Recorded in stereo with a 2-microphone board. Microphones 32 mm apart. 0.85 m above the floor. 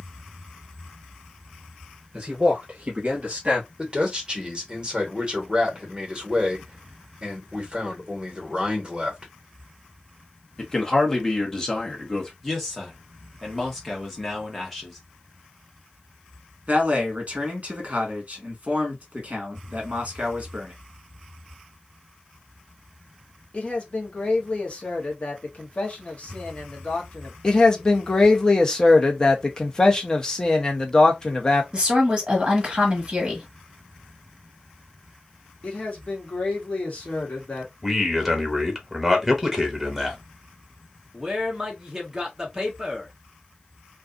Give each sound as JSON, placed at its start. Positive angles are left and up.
{"t": 2.1, "sound": "a man speaking", "side_deg": -30, "distance_m": 0.8}
{"t": 3.8, "sound": "a man speaking", "side_deg": -30, "distance_m": 1.3}
{"t": 10.6, "sound": "a man speaking", "side_deg": 20, "distance_m": 1.0}
{"t": 12.4, "sound": "a man speaking", "side_deg": 0, "distance_m": 1.1}
{"t": 16.7, "sound": "a man speaking", "side_deg": -45, "distance_m": 1.3}
{"t": 23.5, "sound": "a man speaking", "side_deg": 35, "distance_m": 0.9}
{"t": 27.4, "sound": "a man speaking", "side_deg": 20, "distance_m": 0.8}
{"t": 31.7, "sound": "a woman speaking", "side_deg": -35, "distance_m": 1.0}
{"t": 35.6, "sound": "a man speaking", "side_deg": 45, "distance_m": 1.2}
{"t": 37.8, "sound": "a man speaking", "side_deg": 0, "distance_m": 0.8}
{"t": 41.1, "sound": "a man speaking", "side_deg": -15, "distance_m": 0.8}